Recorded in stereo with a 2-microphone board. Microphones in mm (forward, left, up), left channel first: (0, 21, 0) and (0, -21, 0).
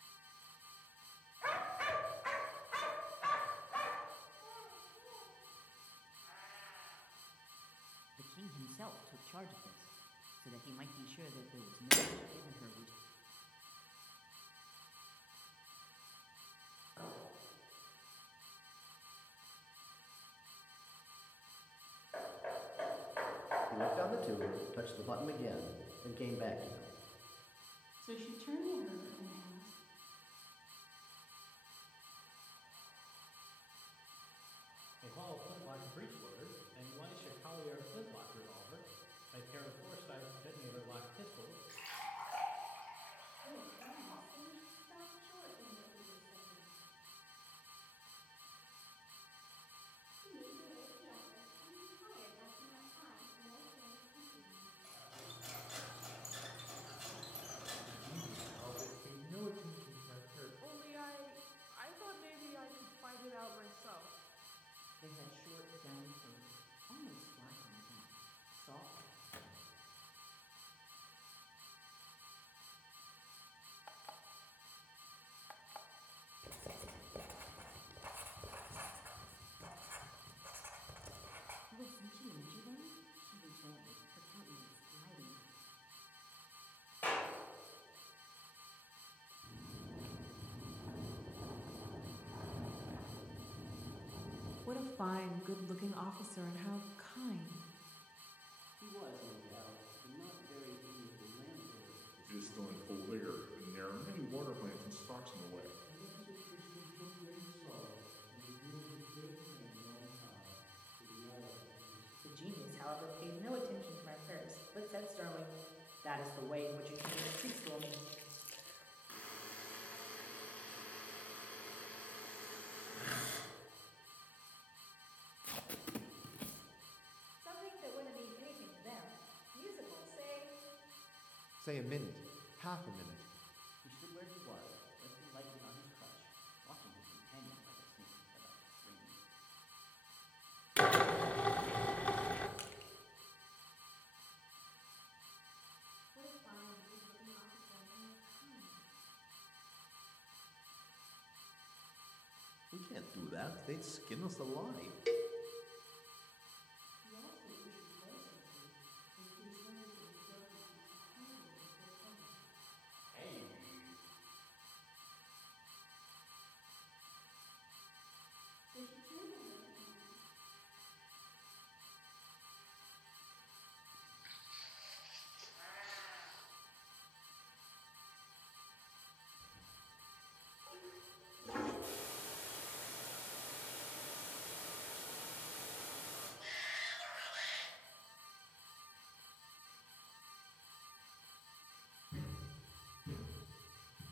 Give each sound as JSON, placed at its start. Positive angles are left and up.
{"t": 1.4, "sound": "a dog barking", "side_deg": -35, "distance_m": 1.3}
{"t": 4.3, "sound": "a child speaking", "side_deg": 15, "distance_m": 2.0}
{"t": 6.2, "sound": "a cat meowing", "side_deg": 15, "distance_m": 4.0}
{"t": 8.2, "sound": "a man speaking", "side_deg": -30, "distance_m": 0.5}
{"t": 11.9, "sound": "breaking glass", "side_deg": 10, "distance_m": 0.8}
{"t": 17.0, "sound": "a clink", "side_deg": 65, "distance_m": 3.5}
{"t": 22.1, "sound": "hammering", "side_deg": 45, "distance_m": 3.5}
{"t": 23.7, "sound": "a man speaking", "side_deg": 40, "distance_m": 1.1}
{"t": 28.0, "sound": "a woman speaking", "side_deg": 20, "distance_m": 2.0}
{"t": 35.0, "sound": "a man speaking", "side_deg": 35, "distance_m": 1.0}
{"t": 41.7, "sound": "a splash", "side_deg": 30, "distance_m": 3.5}
{"t": 43.4, "sound": "a woman speaking", "side_deg": 30, "distance_m": 3.0}
{"t": 50.1, "sound": "a woman speaking", "side_deg": 35, "distance_m": 4.0}
{"t": 54.8, "sound": "cutlery clinking", "side_deg": 0, "distance_m": 2.5}
{"t": 57.9, "sound": "a man speaking", "side_deg": 0, "distance_m": 0.9}
{"t": 60.6, "sound": "a woman speaking", "side_deg": -25, "distance_m": 0.7}
{"t": 65.0, "sound": "a woman speaking", "side_deg": 30, "distance_m": 0.8}
{"t": 69.0, "sound": "a microwave", "side_deg": 60, "distance_m": 0.7}
{"t": 73.9, "sound": "an alarm clock", "side_deg": 35, "distance_m": 0.6}
{"t": 76.4, "sound": "writing", "side_deg": -55, "distance_m": 1.0}
{"t": 81.7, "sound": "a woman speaking", "side_deg": -40, "distance_m": 1.0}
{"t": 87.0, "sound": "a clap", "side_deg": 50, "distance_m": 3.0}
{"t": 89.4, "sound": "snoring", "side_deg": -85, "distance_m": 1.1}
{"t": 94.7, "sound": "a woman speaking", "side_deg": -5, "distance_m": 0.7}
{"t": 98.8, "sound": "a woman speaking", "side_deg": -50, "distance_m": 0.9}
{"t": 102.3, "sound": "a man speaking", "side_deg": -25, "distance_m": 1.1}
{"t": 105.9, "sound": "a man speaking", "side_deg": 10, "distance_m": 2.5}
{"t": 112.2, "sound": "a man speaking", "side_deg": -25, "distance_m": 1.2}
{"t": 117.0, "sound": "a crack", "side_deg": 45, "distance_m": 0.6}
{"t": 119.1, "sound": "a buzzer", "side_deg": 35, "distance_m": 2.0}
{"t": 125.4, "sound": "tape being pulled", "side_deg": 35, "distance_m": 0.5}
{"t": 127.4, "sound": "a woman speaking", "side_deg": -50, "distance_m": 1.3}
{"t": 131.6, "sound": "a man speaking", "side_deg": 15, "distance_m": 0.5}
{"t": 133.8, "sound": "a man speaking", "side_deg": 55, "distance_m": 1.0}
{"t": 140.8, "sound": "a drill", "side_deg": 35, "distance_m": 0.6}
{"t": 142.6, "sound": "crushing", "side_deg": 65, "distance_m": 0.7}
{"t": 146.2, "sound": "a woman speaking", "side_deg": -15, "distance_m": 1.9}
{"t": 152.7, "sound": "a man speaking", "side_deg": 0, "distance_m": 0.6}
{"t": 155.1, "sound": "a cowbell", "side_deg": 0, "distance_m": 0.7}
{"t": 157.0, "sound": "a woman speaking", "side_deg": -10, "distance_m": 1.7}
{"t": 163.1, "sound": "a man speaking", "side_deg": 35, "distance_m": 2.5}
{"t": 168.7, "sound": "a woman speaking", "side_deg": 65, "distance_m": 2.5}
{"t": 173.9, "sound": "footsteps", "side_deg": -40, "distance_m": 1.0}
{"t": 175.5, "sound": "a cat meowing", "side_deg": -15, "distance_m": 2.5}
{"t": 179.4, "sound": "a toilet flushing", "side_deg": 20, "distance_m": 1.4}
{"t": 181.8, "sound": "a hiss", "side_deg": 55, "distance_m": 2.5}
{"t": 186.4, "sound": "a shout", "side_deg": 0, "distance_m": 1.8}
{"t": 192.1, "sound": "a thud", "side_deg": 30, "distance_m": 4.0}